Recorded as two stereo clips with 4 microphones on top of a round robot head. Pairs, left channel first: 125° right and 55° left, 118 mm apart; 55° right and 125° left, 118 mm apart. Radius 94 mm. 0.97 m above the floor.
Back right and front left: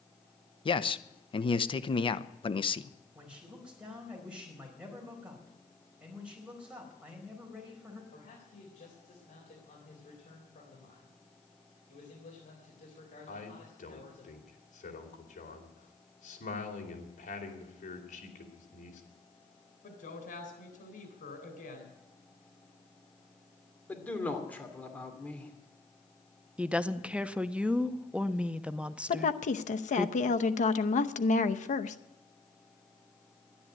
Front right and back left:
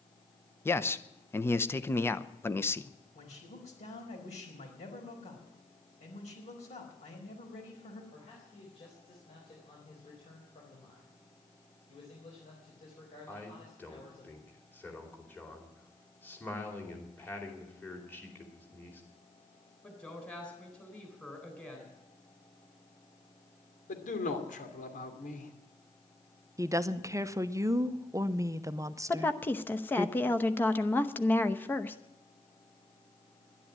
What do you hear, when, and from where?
0.7 s a man speaking: 115° right, 0.8 m
3.1 s a man speaking: 25° right, 4.5 m
8.1 s a man speaking: 100° right, 4 m
13.3 s a man speaking: 130° right, 3 m
19.8 s a woman speaking: 135° right, 4 m
23.9 s a man speaking: 50° right, 2.5 m
26.6 s a woman speaking: 120° left, 0.8 m
29.1 s a woman speaking: 130° right, 0.9 m